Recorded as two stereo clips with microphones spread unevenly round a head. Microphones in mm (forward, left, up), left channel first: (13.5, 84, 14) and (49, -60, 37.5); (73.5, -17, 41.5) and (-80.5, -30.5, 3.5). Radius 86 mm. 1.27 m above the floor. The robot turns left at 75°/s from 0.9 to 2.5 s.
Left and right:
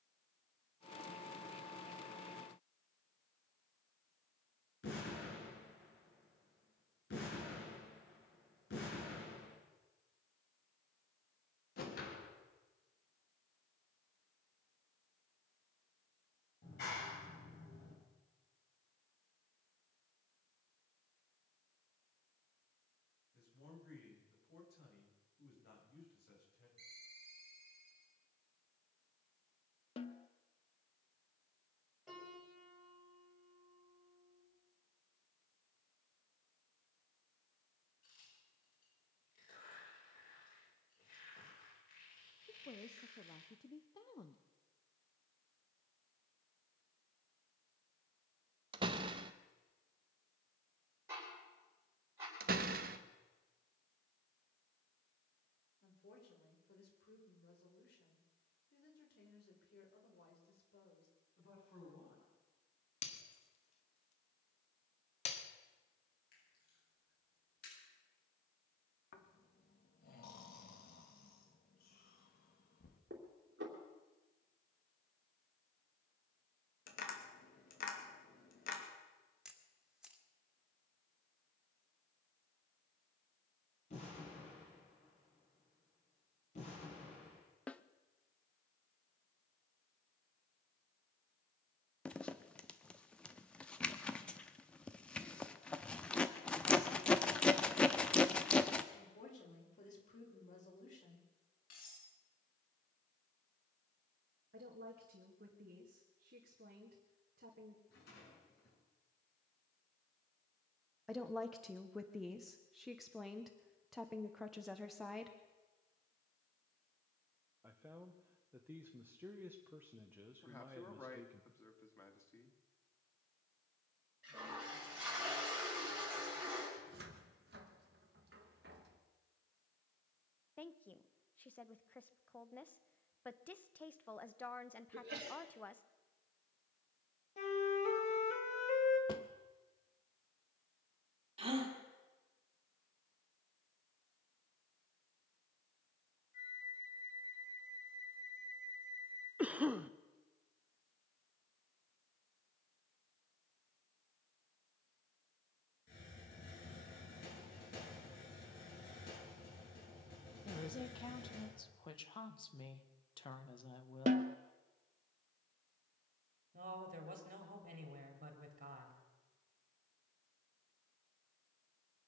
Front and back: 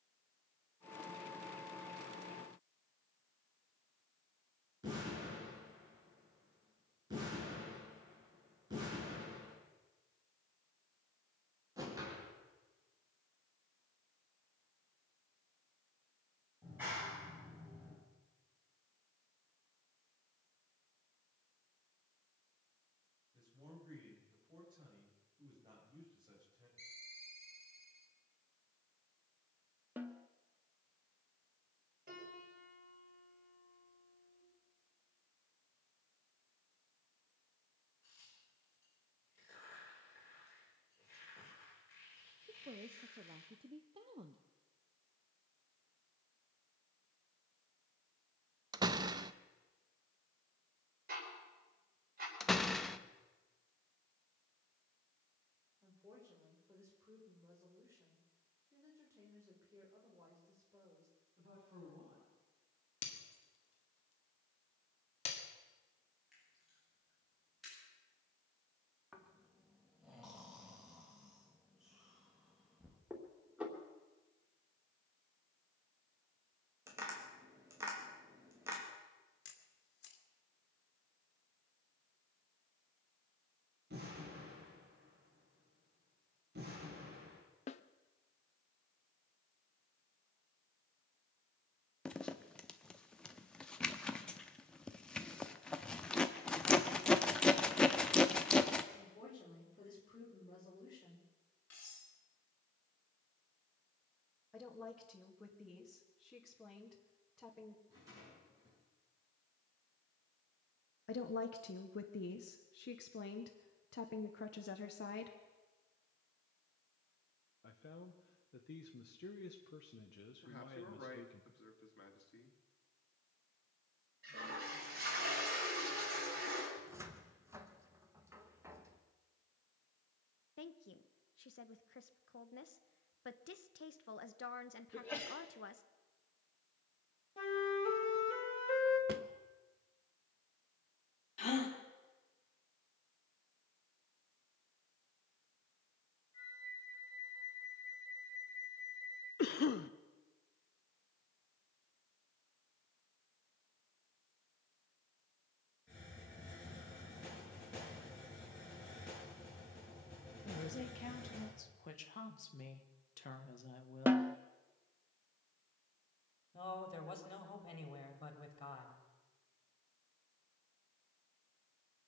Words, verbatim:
His warm greeting to poor Tunny, who was not used to such attention. Where's such a likely to be found? Unfortunately, for this prudent resolution, his entertainers appear otherwise disposed. But for what? Unfortunately, for this prudent resolution, I don't like to with these, she explained, tapping. I don't like to with these, she explained, tapping the crutches at her side. I found that these mysterious personages whom I Perhaps you had are right, mistaken. observed His Majesty. Thank you, she said with crisp coldness, but distasteful as darns and patches are to us. There is a countenance which haunts me, turn as I will. Oh, there was no hope anywhere but with God.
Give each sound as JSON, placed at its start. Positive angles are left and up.
{"t": 4.8, "sound": "an explosion", "azimuth_deg": 115, "distance_m": 6.0}
{"t": 11.8, "sound": "a whoosh", "azimuth_deg": 120, "distance_m": 3.0}
{"t": 16.6, "sound": "a clap", "azimuth_deg": 105, "distance_m": 6.0}
{"t": 23.3, "sound": "a man speaking", "azimuth_deg": 120, "distance_m": 6.5}
{"t": 26.8, "sound": "a ringtone", "azimuth_deg": -130, "distance_m": 3.5}
{"t": 30.0, "sound": "a snare drum", "azimuth_deg": 90, "distance_m": 0.7}
{"t": 32.1, "sound": "a piano", "azimuth_deg": -165, "distance_m": 6.0}
{"t": 38.0, "sound": "a crack", "azimuth_deg": 80, "distance_m": 5.5}
{"t": 42.5, "sound": "a woman speaking", "azimuth_deg": 155, "distance_m": 0.7}
{"t": 48.7, "sound": "a door slam", "azimuth_deg": -105, "distance_m": 0.5}
{"t": 51.1, "sound": "ticking", "azimuth_deg": -150, "distance_m": 4.5}
{"t": 52.4, "sound": "a door slam", "azimuth_deg": -75, "distance_m": 0.8}
{"t": 55.8, "sound": "a woman speaking", "azimuth_deg": 110, "distance_m": 4.0}
{"t": 61.4, "sound": "a woman speaking", "azimuth_deg": 125, "distance_m": 7.0}
{"t": 63.0, "sound": "breaking glass", "azimuth_deg": 60, "distance_m": 1.9}
{"t": 66.3, "sound": "a camera shutter", "azimuth_deg": 95, "distance_m": 8.5}
{"t": 69.1, "sound": "snoring", "azimuth_deg": 100, "distance_m": 2.0}
{"t": 73.1, "sound": "dishes clattering", "azimuth_deg": -90, "distance_m": 3.0}
{"t": 76.9, "sound": "tapping", "azimuth_deg": 115, "distance_m": 2.5}
{"t": 79.5, "sound": "a camera shutter", "azimuth_deg": 10, "distance_m": 2.0}
{"t": 83.9, "sound": "an explosion", "azimuth_deg": 155, "distance_m": 5.5}
{"t": 87.7, "sound": "a snare drum", "azimuth_deg": 40, "distance_m": 0.6}
{"t": 92.0, "sound": "a zipper", "azimuth_deg": 10, "distance_m": 0.7}
{"t": 98.9, "sound": "a woman speaking", "azimuth_deg": 70, "distance_m": 5.0}
{"t": 101.7, "sound": "cutlery clinking", "azimuth_deg": 85, "distance_m": 7.5}
{"t": 104.5, "sound": "a woman speaking", "azimuth_deg": -80, "distance_m": 2.5}
{"t": 107.9, "sound": "a rattle", "azimuth_deg": 115, "distance_m": 8.5}
{"t": 111.1, "sound": "a woman speaking", "azimuth_deg": 15, "distance_m": 1.0}
{"t": 117.6, "sound": "a man speaking", "azimuth_deg": 5, "distance_m": 1.1}
{"t": 120.4, "sound": "a man speaking", "azimuth_deg": 30, "distance_m": 2.0}
{"t": 124.2, "sound": "a toilet flushing", "azimuth_deg": -160, "distance_m": 6.5}
{"t": 126.8, "sound": "a cupboard door", "azimuth_deg": -105, "distance_m": 1.4}
{"t": 130.6, "sound": "a woman speaking", "azimuth_deg": 25, "distance_m": 0.8}
{"t": 134.9, "sound": "a sneeze", "azimuth_deg": -75, "distance_m": 3.0}
{"t": 137.4, "sound": "a flute", "azimuth_deg": 65, "distance_m": 2.0}
{"t": 139.1, "sound": "a drawer", "azimuth_deg": 170, "distance_m": 0.6}
{"t": 141.4, "sound": "a gasp", "azimuth_deg": -30, "distance_m": 2.0}
{"t": 146.3, "sound": "a flute", "azimuth_deg": 80, "distance_m": 9.5}
{"t": 149.4, "sound": "a cough", "azimuth_deg": 10, "distance_m": 0.6}
{"t": 155.9, "sound": "a hiss", "azimuth_deg": 90, "distance_m": 9.0}
{"t": 160.4, "sound": "a woman speaking", "azimuth_deg": 50, "distance_m": 1.4}
{"t": 164.1, "sound": "a snare drum", "azimuth_deg": -90, "distance_m": 0.6}
{"t": 166.5, "sound": "a man speaking", "azimuth_deg": -50, "distance_m": 3.0}